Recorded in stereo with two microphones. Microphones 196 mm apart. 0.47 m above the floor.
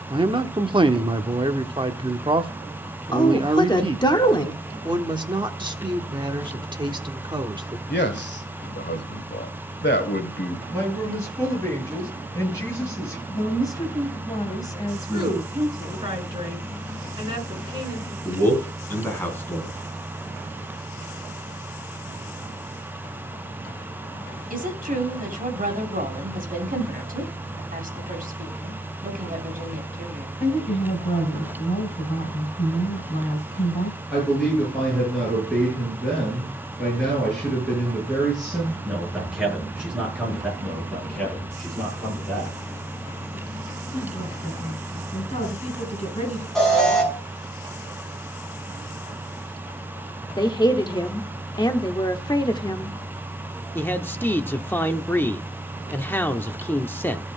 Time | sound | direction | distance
0.1 | a man speaking | 25° right (ahead or behind) | 0.7 m
3.1 | a woman speaking | 20° left (ahead or behind) | 1.3 m
4.8 | a woman speaking | 25° right (ahead or behind) | 1.2 m
7.9 | a man speaking | 60° left (ahead or behind) | 1.9 m
10.7 | a man speaking | 15° left (ahead or behind) | 7.5 m
13.3 | a woman speaking | 20° left (ahead or behind) | 3.5 m
15.1 | a woman speaking | 20° right (ahead or behind) | 5.5 m
18.2 | a man speaking | 10° left (ahead or behind) | 3.5 m
24.5 | a woman speaking | 45° right (ahead or behind) | 3 m
30.4 | a woman speaking | 40° left (ahead or behind) | 2.5 m
34.1 | a man speaking | centre (ahead or behind) | 8 m
38.9 | a man speaking | 5° right (ahead or behind) | 6 m
40.6 | a man speaking | 5° left (ahead or behind) | 9.5 m
43.9 | a woman speaking | 30° left (ahead or behind) | 4.5 m
46.5 | an alarm | 5° left (ahead or behind) | 5.5 m
50.4 | a woman speaking | 20° left (ahead or behind) | 0.8 m
53.8 | a man speaking | 10° left (ahead or behind) | 0.7 m